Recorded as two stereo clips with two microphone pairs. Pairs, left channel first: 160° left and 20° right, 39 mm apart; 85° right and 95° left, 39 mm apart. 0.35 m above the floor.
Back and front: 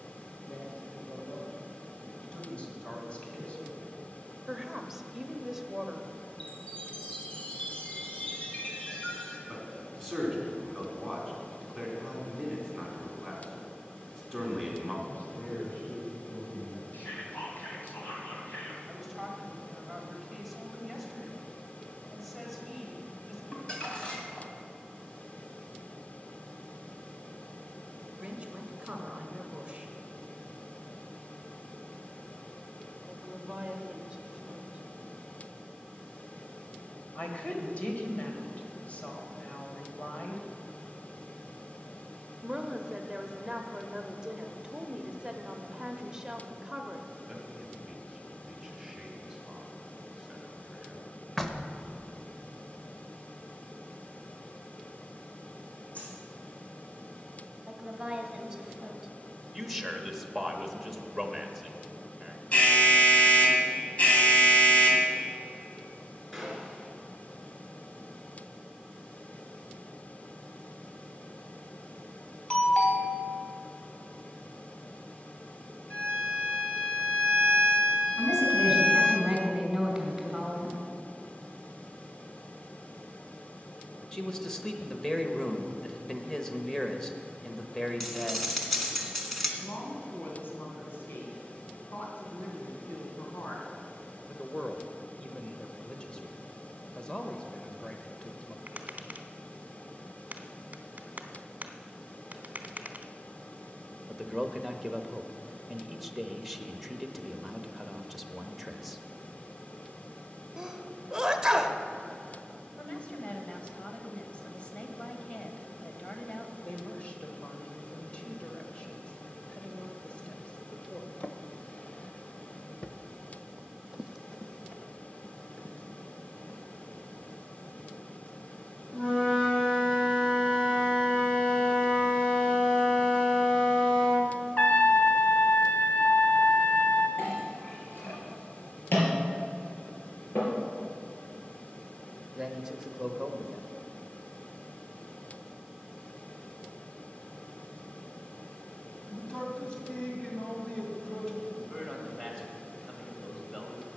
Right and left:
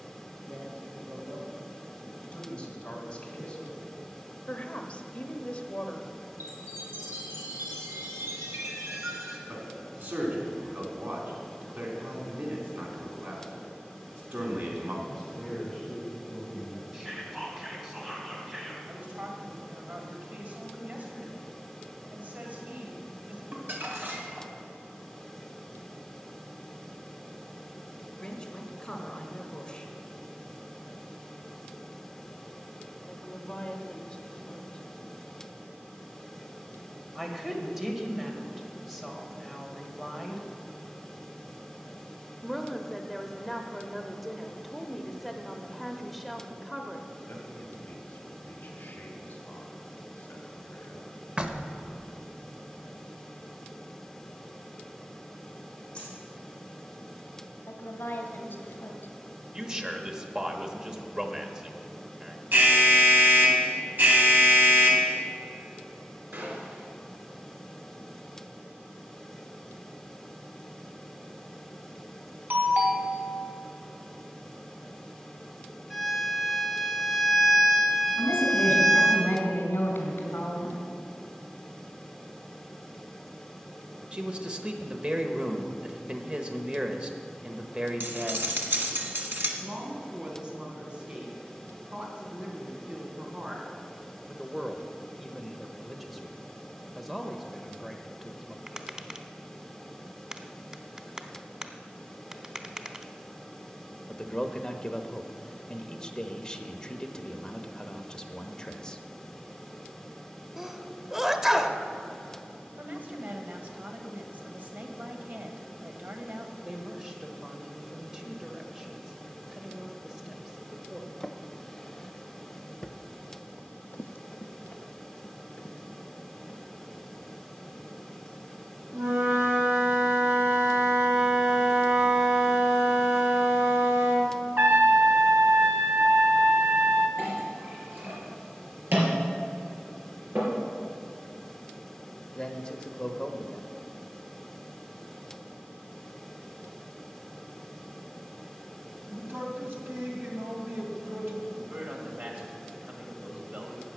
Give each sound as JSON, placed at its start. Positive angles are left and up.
{"t": 0.5, "sound": "a man speaking", "azimuth_deg": 115, "distance_m": 3.5}
{"t": 2.2, "sound": "a man speaking", "azimuth_deg": -145, "distance_m": 2.5}
{"t": 4.5, "sound": "a woman speaking", "azimuth_deg": -90, "distance_m": 0.9}
{"t": 6.4, "sound": "a chime", "azimuth_deg": 100, "distance_m": 2.5}
{"t": 9.5, "sound": "a man speaking", "azimuth_deg": 85, "distance_m": 3.5}
{"t": 15.0, "sound": "a man speaking", "azimuth_deg": -165, "distance_m": 3.5}
{"t": 16.9, "sound": "whispering", "azimuth_deg": 165, "distance_m": 3.0}
{"t": 18.9, "sound": "a woman speaking", "azimuth_deg": 75, "distance_m": 1.8}
{"t": 23.5, "sound": "crumpling", "azimuth_deg": 110, "distance_m": 2.5}
{"t": 28.2, "sound": "a woman speaking", "azimuth_deg": -35, "distance_m": 1.5}
{"t": 33.1, "sound": "a woman speaking", "azimuth_deg": -60, "distance_m": 0.9}
{"t": 37.1, "sound": "a woman speaking", "azimuth_deg": 180, "distance_m": 1.7}
{"t": 42.4, "sound": "a woman speaking", "azimuth_deg": 15, "distance_m": 1.0}
{"t": 47.2, "sound": "a man speaking", "azimuth_deg": -105, "distance_m": 2.5}
{"t": 51.4, "sound": "knocking", "azimuth_deg": 100, "distance_m": 0.9}
{"t": 56.0, "sound": "a dropped coin", "azimuth_deg": -145, "distance_m": 5.0}
{"t": 57.7, "sound": "a woman speaking", "azimuth_deg": -90, "distance_m": 2.0}
{"t": 59.5, "sound": "a man speaking", "azimuth_deg": 80, "distance_m": 1.2}
{"t": 62.5, "sound": "an alarm", "azimuth_deg": 120, "distance_m": 2.0}
{"t": 66.3, "sound": "a gunshot", "azimuth_deg": 75, "distance_m": 2.5}
{"t": 72.5, "sound": "a doorbell", "azimuth_deg": 105, "distance_m": 3.0}
{"t": 75.9, "sound": "a violin", "azimuth_deg": 170, "distance_m": 2.0}
{"t": 78.2, "sound": "a woman speaking", "azimuth_deg": -100, "distance_m": 3.0}
{"t": 84.1, "sound": "a man speaking", "azimuth_deg": 110, "distance_m": 1.0}
{"t": 88.0, "sound": "cutlery clinking", "azimuth_deg": 80, "distance_m": 1.8}
{"t": 89.6, "sound": "a woman speaking", "azimuth_deg": 160, "distance_m": 3.0}
{"t": 94.3, "sound": "a man speaking", "azimuth_deg": 180, "distance_m": 0.9}
{"t": 98.7, "sound": "tapping", "azimuth_deg": 25, "distance_m": 0.8}
{"t": 104.1, "sound": "a man speaking", "azimuth_deg": -115, "distance_m": 0.8}
{"t": 110.6, "sound": "a sneeze", "azimuth_deg": 35, "distance_m": 1.0}
{"t": 112.8, "sound": "a woman speaking", "azimuth_deg": 120, "distance_m": 1.4}
{"t": 116.7, "sound": "a woman speaking", "azimuth_deg": 155, "distance_m": 1.4}
{"t": 121.2, "sound": "a drawer", "azimuth_deg": -160, "distance_m": 0.5}
{"t": 123.6, "sound": "running footsteps", "azimuth_deg": -35, "distance_m": 0.7}
{"t": 128.9, "sound": "a flute", "azimuth_deg": 90, "distance_m": 2.5}
{"t": 134.6, "sound": "a trumpet", "azimuth_deg": 120, "distance_m": 1.1}
{"t": 137.2, "sound": "a clink", "azimuth_deg": 135, "distance_m": 4.0}
{"t": 142.3, "sound": "a man speaking", "azimuth_deg": -60, "distance_m": 1.1}
{"t": 149.1, "sound": "a man speaking", "azimuth_deg": 105, "distance_m": 2.5}
{"t": 151.5, "sound": "a man speaking", "azimuth_deg": 95, "distance_m": 2.0}